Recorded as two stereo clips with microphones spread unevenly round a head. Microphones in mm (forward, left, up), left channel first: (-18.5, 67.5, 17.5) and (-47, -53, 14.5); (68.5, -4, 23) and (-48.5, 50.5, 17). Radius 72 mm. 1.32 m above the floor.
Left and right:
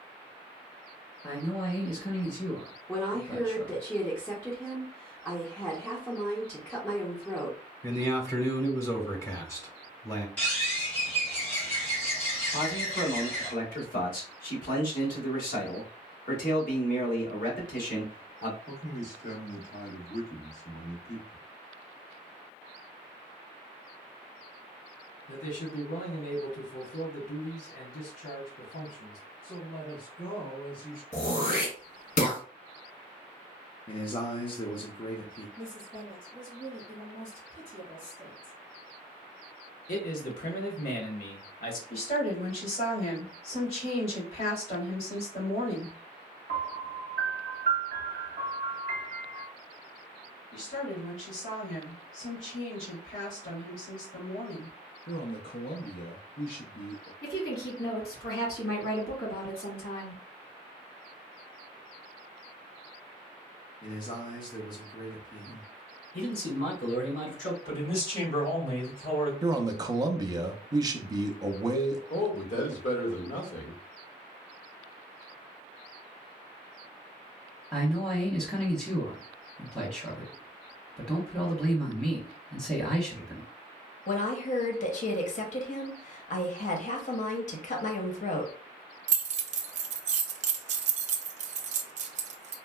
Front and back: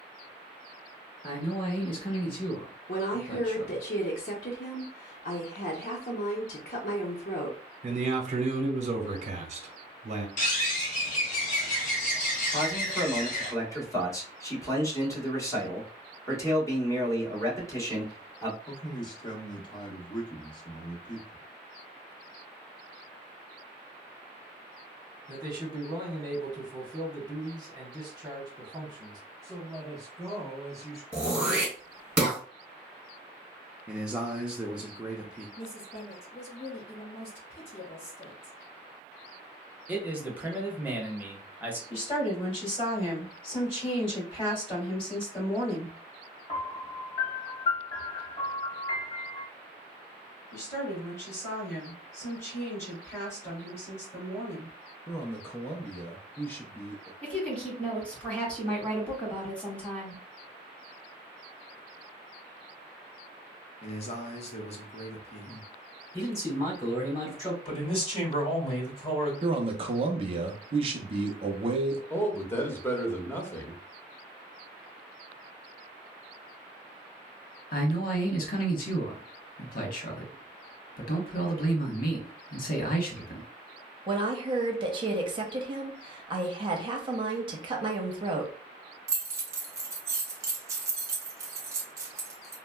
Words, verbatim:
I have no idea. It's kind of easy. When I heard that she had accepted him, I had half a mind to cut my own throat. In the afternoon, it was overcast. Lamp. Pausing for a moment to collect her thoughts, she plunged into the recital, her tale being merely a repetition of... How can we stem the tide of wickedness among the people? That they should be willing and able to fulfill the duties and discharge the functions. So let us go as you... In his eyes there was a great appeal. Missus Bennet was really in a most pitiable state. It is the primitive man in me. I... She started when she saw him. Some change had passed on him since the morning. She started when she saw him. Some change had passed on him since the morning. We're on the Columbia. We should be... If you can keep notes, perhaps you might write a book about it sometime. In his eyes there was a great appeal. He didn't see Michael or he might have trouble. But in this chamber only, the color... Here on the Columbia, we should be away... Oh, but that is better than nothing. I know I ain't as cunning as you are, replied Charlotte. But don't put all the blame on me and say I should have been. When I heard that she had accepted him, I had half a mind to cut my own throat.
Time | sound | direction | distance
1.2 | a man speaking | 20° left | 0.8 m
2.9 | a woman speaking | 5° right | 0.9 m
7.8 | a man speaking | 140° left | 0.9 m
10.4 | a bird | straight ahead | 1.2 m
12.5 | a man speaking | 45° left | 1.5 m
18.7 | a man speaking | 30° left | 1.3 m
25.3 | a man speaking | 85° left | 1.1 m
29.4 | a woman speaking | 65° left | 1.4 m
31.1 | throat clearing | 75° left | 1.7 m
33.9 | a man speaking | 80° left | 0.6 m
35.6 | a woman speaking | 20° left | 2 m
39.9 | a man speaking | 80° left | 1.1 m
41.9 | a woman speaking | 25° left | 2 m
46.5 | a piano | 85° right | 0.9 m
50.5 | a woman speaking | 45° left | 2 m
55.1 | a man speaking | 50° left | 0.6 m
57.2 | a woman speaking | 55° left | 1.9 m
63.8 | a man speaking | 15° left | 1.0 m
66.1 | a man speaking | 40° left | 2 m
67.7 | a man speaking | 25° left | 1.9 m
69.4 | a man speaking | 160° right | 0.6 m
72.1 | a man speaking | 50° left | 1.1 m
77.7 | a man speaking | 10° right | 1.1 m
84.1 | a woman speaking | 100° left | 0.9 m
89.1 | keys jangling | 130° right | 0.5 m